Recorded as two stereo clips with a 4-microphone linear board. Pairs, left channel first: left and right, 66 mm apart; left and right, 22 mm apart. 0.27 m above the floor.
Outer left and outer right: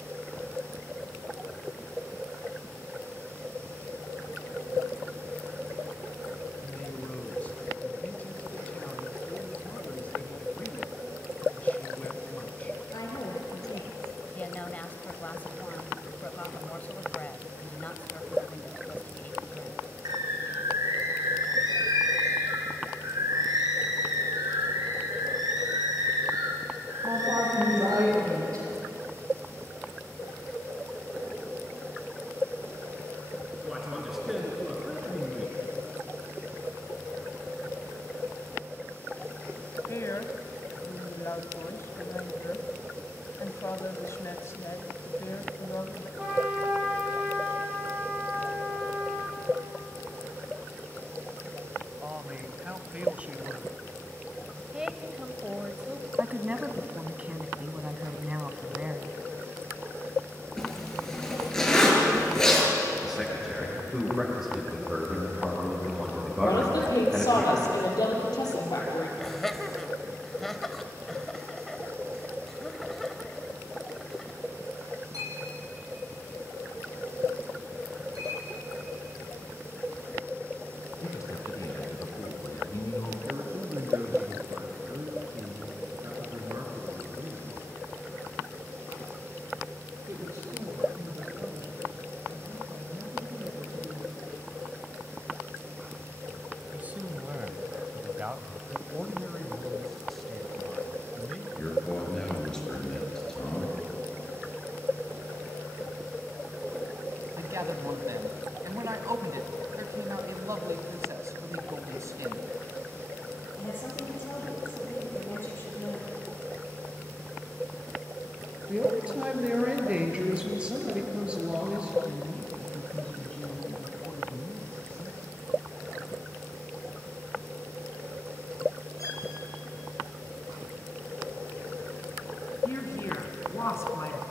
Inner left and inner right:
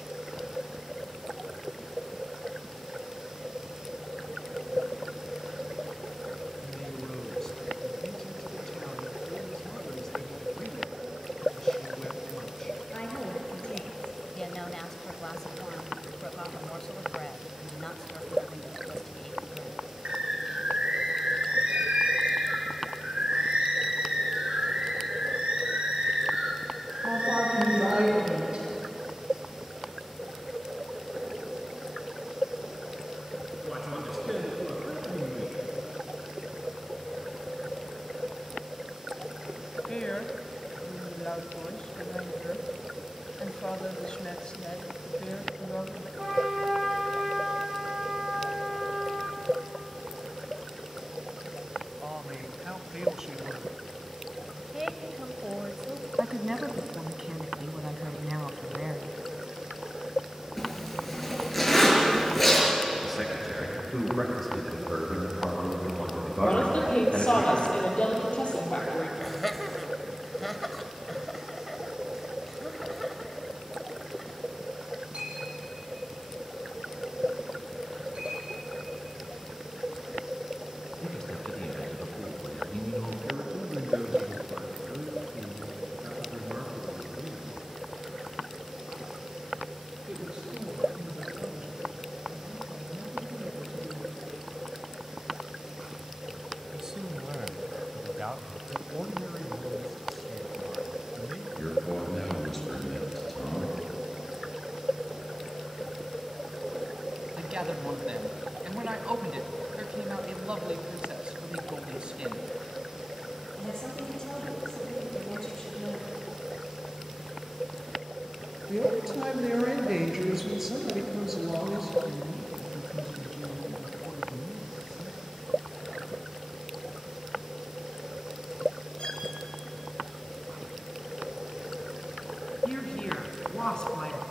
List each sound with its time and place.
6.6 s a man speaking: 25° left (ahead or behind), 3 m
12.9 s a woman speaking: 75° left (ahead or behind), 4 m
14.3 s a woman speaking: 25° left (ahead or behind), 1.2 m
20.1 s a bird: 80° right, 2.5 m
27.0 s a woman speaking: 65° right (ahead or behind), 9 m
33.6 s a man speaking: 5° right (ahead or behind), 3.5 m
39.9 s a woman speaking: 45° left (ahead or behind), 1.4 m
46.2 s a trumpet: 10° right (ahead or behind), 9.5 m
52.0 s a man speaking: 20° right (ahead or behind), 1.1 m
54.7 s a woman speaking: 10° right (ahead or behind), 1.2 m
56.2 s a woman speaking: 25° right (ahead or behind), 1.6 m
60.6 s a zipper: 10° left (ahead or behind), 6 m
63.0 s a man speaking: 5° right (ahead or behind), 9.5 m
66.4 s a woman speaking: 80° left, 7 m
69.2 s laughter: 5° left (ahead or behind), 1.0 m
75.1 s a clink: 70° right (ahead or behind), 6 m
81.0 s a man speaking: 50° left (ahead or behind), 3.5 m
83.2 s a man speaking: 50° right (ahead or behind), 3.5 m
90.1 s a woman speaking: 45° right (ahead or behind), 7 m
96.7 s a man speaking: 25° right (ahead or behind), 1.1 m
98.7 s a man speaking: 5° left (ahead or behind), 1.3 m
101.6 s a man speaking: 10° left (ahead or behind), 5 m
107.4 s a man speaking: 50° right (ahead or behind), 1.9 m
113.6 s a woman speaking: 35° left (ahead or behind), 8 m
118.7 s a man speaking: 15° right (ahead or behind), 4 m
122.0 s a woman speaking: 20° left (ahead or behind), 2 m
129.0 s a violin: 55° left (ahead or behind), 6 m
132.6 s a woman speaking: 45° left (ahead or behind), 3 m